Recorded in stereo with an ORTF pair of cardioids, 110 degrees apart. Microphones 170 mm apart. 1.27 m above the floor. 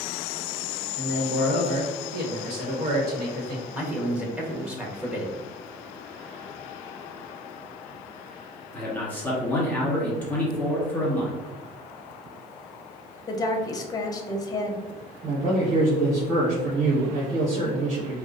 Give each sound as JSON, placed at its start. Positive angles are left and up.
{"t": 0.9, "sound": "a man speaking", "azimuth_deg": -65, "distance_m": 1.4}
{"t": 3.7, "sound": "a man speaking", "azimuth_deg": -10, "distance_m": 1.2}
{"t": 8.7, "sound": "a man speaking", "azimuth_deg": 10, "distance_m": 1.5}
{"t": 13.3, "sound": "a woman speaking", "azimuth_deg": 20, "distance_m": 0.8}
{"t": 15.2, "sound": "a man speaking", "azimuth_deg": -40, "distance_m": 1.4}